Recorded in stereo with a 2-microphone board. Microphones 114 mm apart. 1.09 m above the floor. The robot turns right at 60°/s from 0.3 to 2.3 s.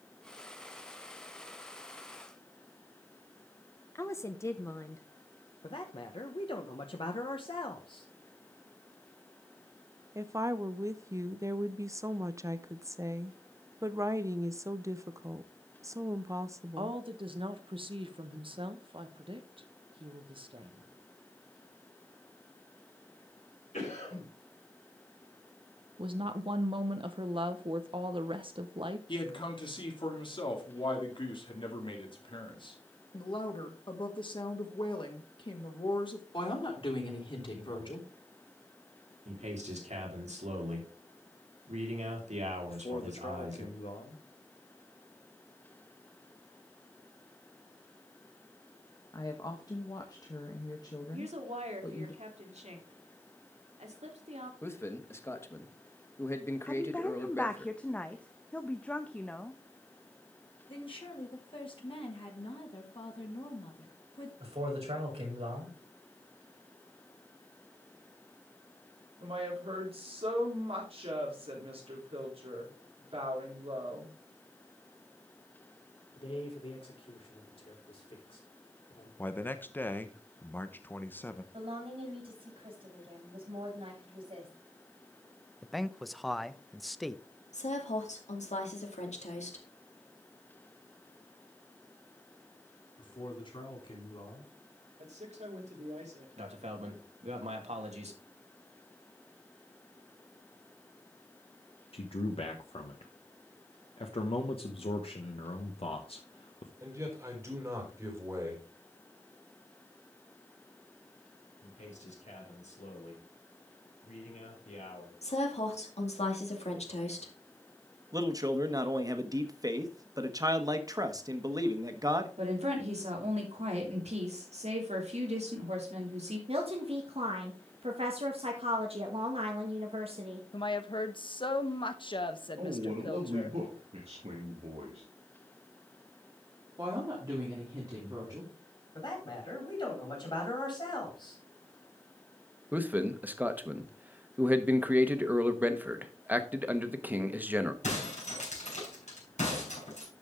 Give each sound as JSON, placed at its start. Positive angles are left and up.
{"t": 4.0, "sound": "a woman speaking", "side_deg": 25, "distance_m": 0.7}
{"t": 5.6, "sound": "a man speaking", "side_deg": 45, "distance_m": 1.0}
{"t": 10.2, "sound": "a woman speaking", "side_deg": -25, "distance_m": 0.5}
{"t": 16.8, "sound": "a woman speaking", "side_deg": -45, "distance_m": 1.0}
{"t": 23.7, "sound": "a cough", "side_deg": 85, "distance_m": 5.0}
{"t": 26.0, "sound": "a woman speaking", "side_deg": -45, "distance_m": 0.7}
{"t": 29.1, "sound": "a man speaking", "side_deg": 45, "distance_m": 2.5}
{"t": 33.1, "sound": "a woman speaking", "side_deg": 45, "distance_m": 1.8}
{"t": 36.3, "sound": "a woman speaking", "side_deg": 50, "distance_m": 3.5}
{"t": 39.2, "sound": "a man speaking", "side_deg": -75, "distance_m": 2.5}
{"t": 42.7, "sound": "a man speaking", "side_deg": 55, "distance_m": 1.6}
{"t": 49.1, "sound": "a woman speaking", "side_deg": 35, "distance_m": 1.0}
{"t": 51.1, "sound": "a woman speaking", "side_deg": -70, "distance_m": 2.0}
{"t": 54.6, "sound": "a man speaking", "side_deg": 20, "distance_m": 1.3}
{"t": 56.7, "sound": "a woman speaking", "side_deg": 10, "distance_m": 0.6}
{"t": 60.7, "sound": "a woman speaking", "side_deg": 50, "distance_m": 1.9}
{"t": 64.4, "sound": "a man speaking", "side_deg": -60, "distance_m": 6.5}
{"t": 69.2, "sound": "a woman speaking", "side_deg": -55, "distance_m": 3.0}
{"t": 76.2, "sound": "a man speaking", "side_deg": 55, "distance_m": 3.0}
{"t": 79.2, "sound": "a man speaking", "side_deg": 15, "distance_m": 0.7}
{"t": 81.5, "sound": "a woman speaking", "side_deg": -50, "distance_m": 7.0}
{"t": 85.6, "sound": "a man speaking", "side_deg": 0, "distance_m": 0.6}
{"t": 87.5, "sound": "a woman speaking", "side_deg": 80, "distance_m": 2.5}
{"t": 93.0, "sound": "a man speaking", "side_deg": 45, "distance_m": 3.5}
{"t": 95.0, "sound": "a man speaking", "side_deg": -75, "distance_m": 3.0}
{"t": 96.4, "sound": "a man speaking", "side_deg": -70, "distance_m": 2.0}
{"t": 101.9, "sound": "a man speaking", "side_deg": 55, "distance_m": 1.0}
{"t": 106.8, "sound": "a man speaking", "side_deg": -25, "distance_m": 3.5}
{"t": 111.6, "sound": "a man speaking", "side_deg": 85, "distance_m": 4.0}
{"t": 115.2, "sound": "a woman speaking", "side_deg": 70, "distance_m": 2.5}
{"t": 118.1, "sound": "a man speaking", "side_deg": -30, "distance_m": 1.2}
{"t": 122.4, "sound": "a woman speaking", "side_deg": -70, "distance_m": 2.5}
{"t": 126.5, "sound": "a woman speaking", "side_deg": -55, "distance_m": 1.5}
{"t": 130.5, "sound": "a woman speaking", "side_deg": 45, "distance_m": 1.0}
{"t": 132.6, "sound": "a man speaking", "side_deg": -65, "distance_m": 2.0}
{"t": 136.8, "sound": "a woman speaking", "side_deg": -30, "distance_m": 3.0}
{"t": 138.9, "sound": "a man speaking", "side_deg": 45, "distance_m": 3.5}
{"t": 142.7, "sound": "a man speaking", "side_deg": -15, "distance_m": 1.1}
{"t": 147.8, "sound": "breaking glass", "side_deg": 85, "distance_m": 4.5}